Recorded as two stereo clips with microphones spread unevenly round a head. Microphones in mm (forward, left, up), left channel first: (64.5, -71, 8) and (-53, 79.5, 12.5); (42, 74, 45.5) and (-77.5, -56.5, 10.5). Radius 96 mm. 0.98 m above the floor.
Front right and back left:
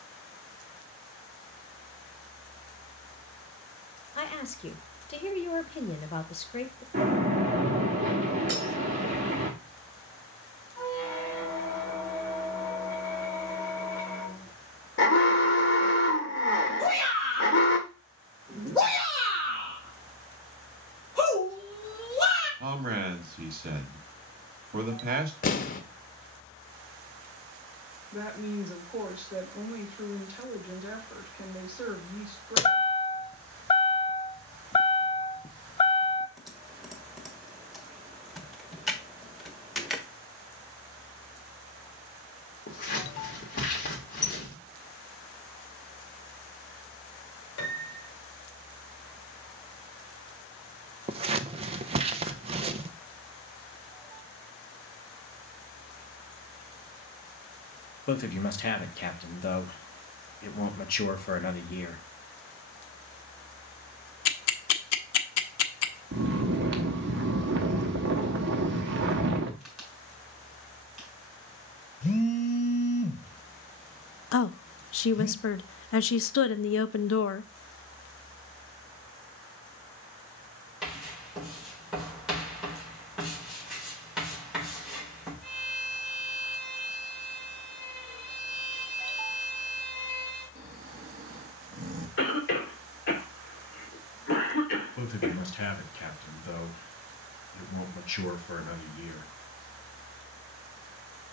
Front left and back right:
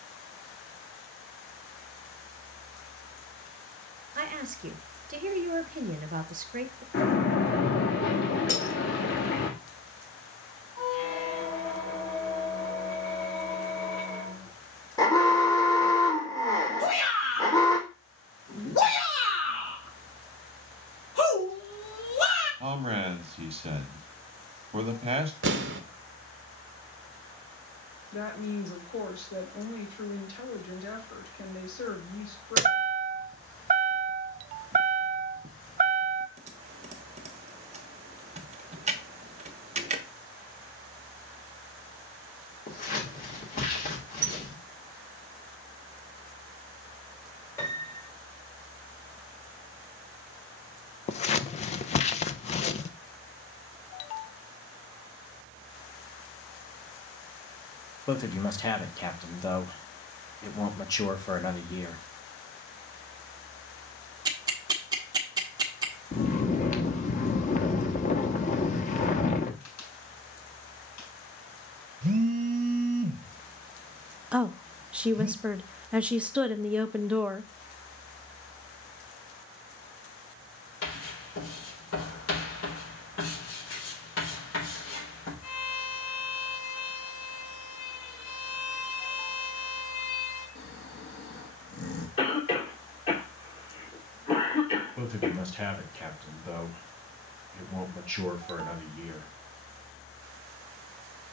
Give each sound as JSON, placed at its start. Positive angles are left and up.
{"t": 4.2, "sound": "a woman speaking", "azimuth_deg": -110, "distance_m": 0.9}
{"t": 6.9, "sound": "a splash", "azimuth_deg": 75, "distance_m": 2.0}
{"t": 8.5, "sound": "breaking glass", "azimuth_deg": 95, "distance_m": 1.9}
{"t": 10.8, "sound": "a squeak", "azimuth_deg": 25, "distance_m": 4.0}
{"t": 15.0, "sound": "an alarm", "azimuth_deg": -30, "distance_m": 1.9}
{"t": 16.8, "sound": "a shout", "azimuth_deg": 35, "distance_m": 4.0}
{"t": 22.6, "sound": "a man speaking", "azimuth_deg": 175, "distance_m": 1.1}
{"t": 25.4, "sound": "an explosion", "azimuth_deg": -105, "distance_m": 0.7}
{"t": 28.1, "sound": "a woman speaking", "azimuth_deg": 45, "distance_m": 4.0}
{"t": 32.6, "sound": "a chime", "azimuth_deg": -110, "distance_m": 0.6}
{"t": 36.4, "sound": "typing on a keyboard", "azimuth_deg": -140, "distance_m": 1.0}
{"t": 42.7, "sound": "scissors", "azimuth_deg": -5, "distance_m": 2.5}
{"t": 44.2, "sound": "a squeak", "azimuth_deg": -125, "distance_m": 0.6}
{"t": 47.6, "sound": "a piano", "azimuth_deg": -30, "distance_m": 1.9}
{"t": 51.1, "sound": "scissors", "azimuth_deg": 90, "distance_m": 0.6}
{"t": 58.1, "sound": "a man speaking", "azimuth_deg": -30, "distance_m": 1.1}
{"t": 64.2, "sound": "ticking", "azimuth_deg": -60, "distance_m": 0.8}
{"t": 66.1, "sound": "snoring", "azimuth_deg": 95, "distance_m": 1.0}
{"t": 69.6, "sound": "a crack", "azimuth_deg": 40, "distance_m": 5.5}
{"t": 72.0, "sound": "a phone buzzing", "azimuth_deg": -100, "distance_m": 0.9}
{"t": 74.3, "sound": "a woman speaking", "azimuth_deg": -55, "distance_m": 0.5}
{"t": 80.8, "sound": "writing", "azimuth_deg": 40, "distance_m": 4.0}
{"t": 85.4, "sound": "a violin", "azimuth_deg": 35, "distance_m": 3.0}
{"t": 90.5, "sound": "snoring", "azimuth_deg": 75, "distance_m": 1.3}
{"t": 92.2, "sound": "a cough", "azimuth_deg": -15, "distance_m": 3.0}
{"t": 95.0, "sound": "a man speaking", "azimuth_deg": -40, "distance_m": 1.9}